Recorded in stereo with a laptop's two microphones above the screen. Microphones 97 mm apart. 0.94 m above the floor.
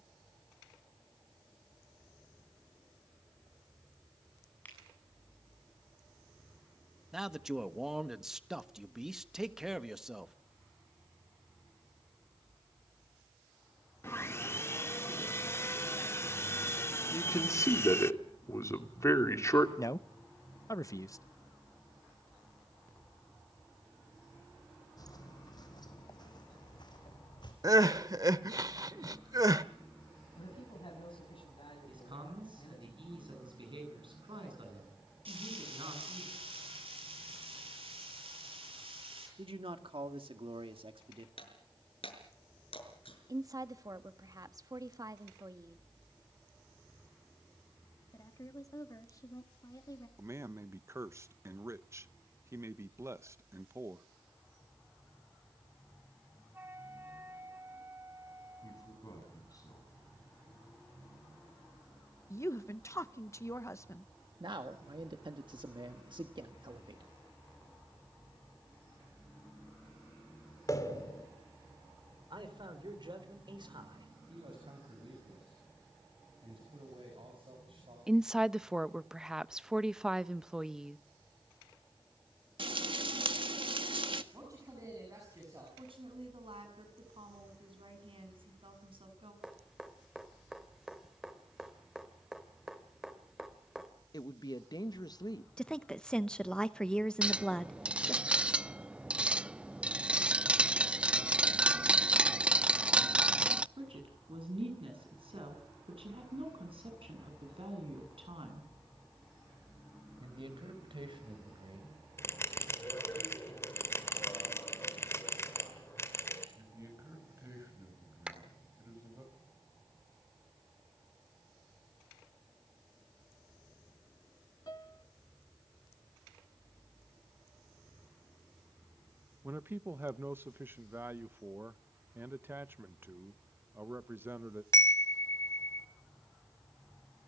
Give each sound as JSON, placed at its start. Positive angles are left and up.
{"t": 4.7, "sound": "a finger snap", "side_deg": 20, "distance_m": 8.0}
{"t": 7.1, "sound": "a man speaking", "side_deg": -5, "distance_m": 1.4}
{"t": 14.0, "sound": "sawing", "side_deg": 25, "distance_m": 0.6}
{"t": 17.1, "sound": "a man speaking", "side_deg": 35, "distance_m": 3.0}
{"t": 19.8, "sound": "a man speaking", "side_deg": 35, "distance_m": 0.6}
{"t": 25.0, "sound": "footsteps", "side_deg": 45, "distance_m": 1.9}
{"t": 27.6, "sound": "crying", "side_deg": -40, "distance_m": 1.1}
{"t": 30.4, "sound": "a man speaking", "side_deg": 65, "distance_m": 8.0}
{"t": 31.9, "sound": "a man speaking", "side_deg": -60, "distance_m": 9.5}
{"t": 35.2, "sound": "frying", "side_deg": -80, "distance_m": 8.5}
{"t": 39.4, "sound": "a man speaking", "side_deg": -75, "distance_m": 2.0}
{"t": 41.4, "sound": "breaking glass", "side_deg": 80, "distance_m": 6.5}
{"t": 43.3, "sound": "a woman speaking", "side_deg": -40, "distance_m": 1.5}
{"t": 48.1, "sound": "a woman speaking", "side_deg": 40, "distance_m": 2.0}
{"t": 50.2, "sound": "a man speaking", "side_deg": -30, "distance_m": 0.8}
{"t": 56.5, "sound": "a flute", "side_deg": -25, "distance_m": 1.9}
{"t": 58.6, "sound": "a man speaking", "side_deg": 40, "distance_m": 6.5}
{"t": 62.3, "sound": "a woman speaking", "side_deg": 30, "distance_m": 0.7}
{"t": 64.4, "sound": "a man speaking", "side_deg": -55, "distance_m": 1.3}
{"t": 70.7, "sound": "a pop", "side_deg": 35, "distance_m": 2.0}
{"t": 72.3, "sound": "a man speaking", "side_deg": -55, "distance_m": 4.0}
{"t": 74.3, "sound": "a man speaking", "side_deg": -70, "distance_m": 7.0}
{"t": 78.1, "sound": "a woman speaking", "side_deg": -5, "distance_m": 0.5}
{"t": 82.6, "sound": "frying", "side_deg": -65, "distance_m": 1.6}
{"t": 84.3, "sound": "a man speaking", "side_deg": -35, "distance_m": 7.5}
{"t": 85.8, "sound": "a woman speaking", "side_deg": -70, "distance_m": 7.0}
{"t": 89.4, "sound": "dripping", "side_deg": -5, "distance_m": 4.0}
{"t": 94.1, "sound": "a woman speaking", "side_deg": 45, "distance_m": 1.2}
{"t": 95.6, "sound": "a woman speaking", "side_deg": 10, "distance_m": 0.6}
{"t": 97.2, "sound": "a clink", "side_deg": -15, "distance_m": 0.6}
{"t": 103.8, "sound": "a woman speaking", "side_deg": -75, "distance_m": 8.5}
{"t": 110.2, "sound": "a man speaking", "side_deg": -65, "distance_m": 5.5}
{"t": 112.2, "sound": "a bell", "side_deg": 30, "distance_m": 2.0}
{"t": 116.6, "sound": "a man speaking", "side_deg": -35, "distance_m": 7.0}
{"t": 118.3, "sound": "a clap", "side_deg": -10, "distance_m": 2.0}
{"t": 124.7, "sound": "a piano", "side_deg": 45, "distance_m": 1.2}
{"t": 129.4, "sound": "a man speaking", "side_deg": -25, "distance_m": 0.9}
{"t": 134.7, "sound": "a chime", "side_deg": 35, "distance_m": 0.9}